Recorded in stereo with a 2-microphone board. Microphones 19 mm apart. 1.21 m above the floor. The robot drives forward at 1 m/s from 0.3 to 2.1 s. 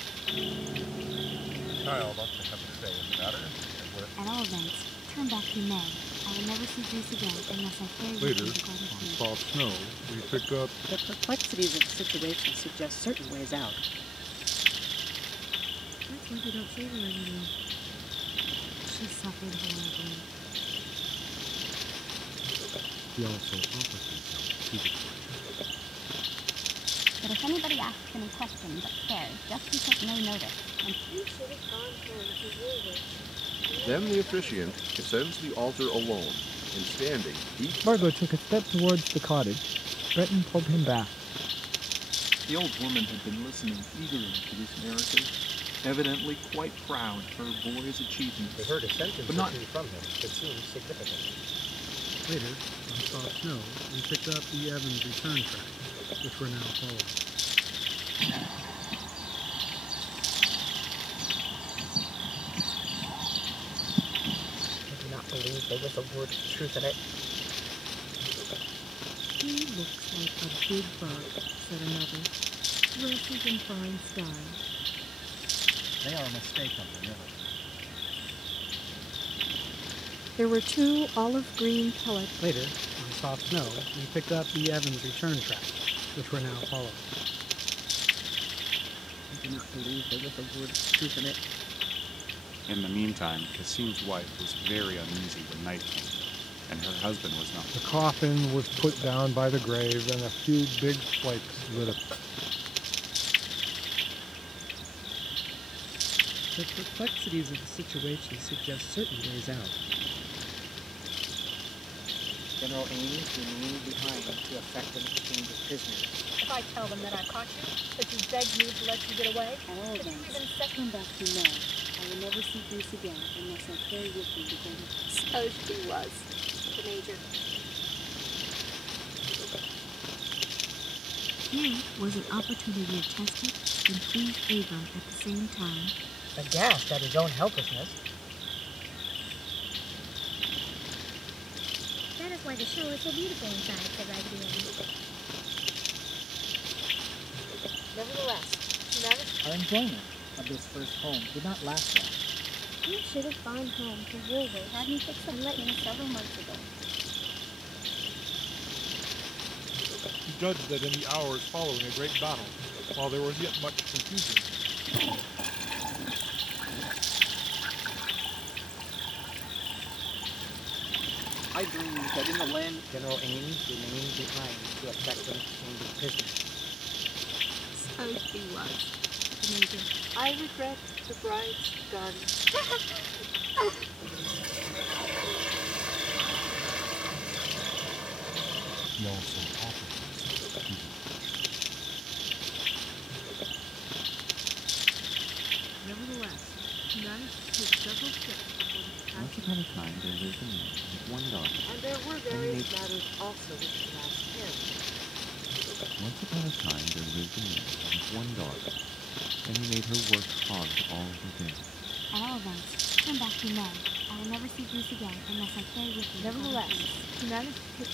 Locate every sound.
1.7 s a man speaking: 50° right (ahead or behind); by 4.1 s 45° right (ahead or behind)
4.2 s a woman speaking: 50° right (ahead or behind)
8.2 s a man speaking: 25° right (ahead or behind)
10.9 s a man speaking: 65° left (ahead or behind)
16.1 s a woman speaking: 75° right (ahead or behind)
18.9 s a woman speaking: 45° right (ahead or behind)
23.2 s a man speaking: 70° right (ahead or behind)
27.2 s a woman speaking: 85° left
31.1 s a woman speaking: 5° right (ahead or behind)
33.8 s a man speaking: 25° left (ahead or behind)
37.8 s a man speaking: 65° right (ahead or behind)
42.5 s a man speaking: 70° left (ahead or behind)
48.6 s a man speaking: 65° right (ahead or behind)
52.3 s a man speaking: 10° right (ahead or behind)
58.2 s a bird: 65° right (ahead or behind)
64.9 s a woman speaking: 40° right (ahead or behind)
69.4 s a woman speaking: 80° right
76.0 s a man speaking: 70° left (ahead or behind)
80.4 s a woman speaking: 15° left (ahead or behind)
82.4 s a man speaking: 45° left (ahead or behind)
89.3 s a woman speaking: 45° right (ahead or behind)
92.7 s a man speaking: 15° right (ahead or behind)
97.7 s a man speaking: 75° left (ahead or behind)
102.1 s a snare drum: 55° left (ahead or behind)
106.6 s a man speaking: 35° right (ahead or behind)
112.6 s a man speaking: 35° right (ahead or behind)
116.4 s a woman speaking: 90° right
119.7 s a woman speaking: centre (ahead or behind)
125.1 s a woman speaking: centre (ahead or behind)
131.5 s a woman speaking: 45° right (ahead or behind)
136.4 s a man speaking: 50° right (ahead or behind)
142.2 s a woman speaking: 20° right (ahead or behind)
147.9 s a woman speaking: 10° left (ahead or behind)
149.4 s a man speaking: 35° right (ahead or behind)
152.9 s a woman speaking: 80° right
154.6 s a woman speaking: 20° left (ahead or behind)
160.3 s a man speaking: 75° right (ahead or behind)
164.9 s a toilet flushing: 45° left (ahead or behind)
171.5 s a man speaking: 30° left (ahead or behind)
172.9 s a man speaking: 75° left (ahead or behind)
177.7 s a woman speaking: 40° right (ahead or behind)
180.2 s a woman speaking: 60° right (ahead or behind)
182.5 s a gasp: 30° left (ahead or behind)
184.0 s a toilet flushing: 70° right (ahead or behind)
189.0 s a man speaking: 20° right (ahead or behind)
195.8 s a woman speaking: 60° right (ahead or behind)
199.2 s a man speaking: 5° left (ahead or behind)
201.7 s a woman speaking: 85° left
206.0 s a man speaking: 5° left (ahead or behind)
212.1 s a woman speaking: 60° left (ahead or behind)
216.2 s a woman speaking: 60° right (ahead or behind)